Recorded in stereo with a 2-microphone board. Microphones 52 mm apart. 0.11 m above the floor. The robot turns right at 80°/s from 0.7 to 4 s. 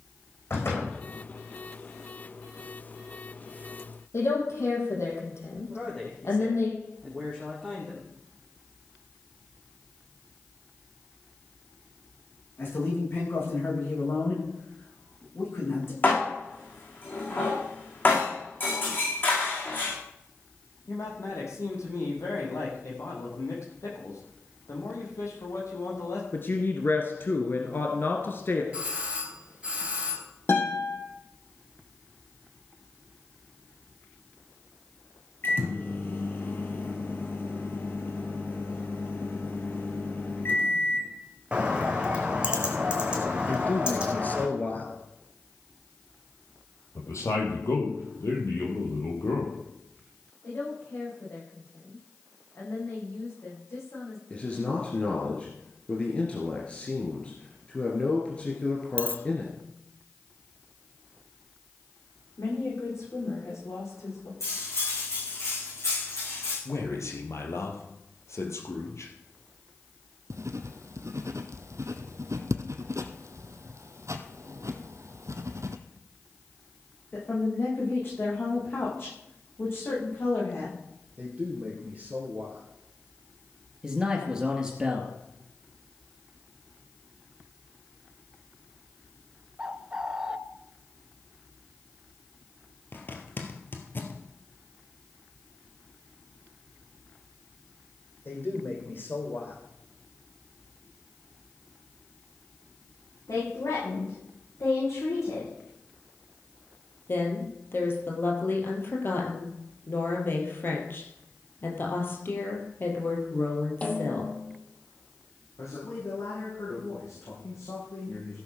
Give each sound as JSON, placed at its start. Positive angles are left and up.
{"t": 0.5, "sound": "a door slam", "side_deg": 50, "distance_m": 6.0}
{"t": 4.1, "sound": "a woman speaking", "side_deg": 60, "distance_m": 4.5}
{"t": 5.7, "sound": "a man speaking", "side_deg": 10, "distance_m": 4.0}
{"t": 12.6, "sound": "a man speaking", "side_deg": 50, "distance_m": 8.5}
{"t": 16.0, "sound": "dishes clattering", "side_deg": 40, "distance_m": 6.0}
{"t": 20.9, "sound": "a man speaking", "side_deg": 75, "distance_m": 4.5}
{"t": 26.3, "sound": "a woman speaking", "side_deg": 45, "distance_m": 1.8}
{"t": 28.7, "sound": "a doorbell", "side_deg": -25, "distance_m": 3.5}
{"t": 30.5, "sound": "a guitar", "side_deg": 50, "distance_m": 5.0}
{"t": 35.4, "sound": "a microwave", "side_deg": 40, "distance_m": 3.0}
{"t": 41.5, "sound": "a bird", "side_deg": -20, "distance_m": 2.5}
{"t": 43.5, "sound": "a man speaking", "side_deg": 30, "distance_m": 2.5}
{"t": 47.0, "sound": "a man speaking", "side_deg": 70, "distance_m": 3.5}
{"t": 50.4, "sound": "a woman speaking", "side_deg": 65, "distance_m": 8.5}
{"t": 54.3, "sound": "a man speaking", "side_deg": 20, "distance_m": 2.0}
{"t": 59.0, "sound": "a dropped coin", "side_deg": -40, "distance_m": 0.9}
{"t": 62.4, "sound": "a woman speaking", "side_deg": 70, "distance_m": 9.0}
{"t": 64.4, "sound": "cutlery clinking", "side_deg": 70, "distance_m": 6.0}
{"t": 66.7, "sound": "a man speaking", "side_deg": 65, "distance_m": 3.0}
{"t": 70.3, "sound": "writing", "side_deg": -75, "distance_m": 1.1}
{"t": 77.1, "sound": "a woman speaking", "side_deg": 50, "distance_m": 7.0}
{"t": 81.2, "sound": "a man speaking", "side_deg": -25, "distance_m": 3.0}
{"t": 83.8, "sound": "a man speaking", "side_deg": -10, "distance_m": 2.0}
{"t": 89.6, "sound": "a bird", "side_deg": -15, "distance_m": 0.5}
{"t": 92.9, "sound": "a zipper", "side_deg": 40, "distance_m": 2.0}
{"t": 98.2, "sound": "a man speaking", "side_deg": 45, "distance_m": 4.5}
{"t": 103.3, "sound": "a woman speaking", "side_deg": 75, "distance_m": 6.5}
{"t": 107.1, "sound": "a woman speaking", "side_deg": 45, "distance_m": 3.0}
{"t": 113.8, "sound": "a snare drum", "side_deg": 25, "distance_m": 1.9}
{"t": 115.6, "sound": "a man speaking", "side_deg": 75, "distance_m": 6.0}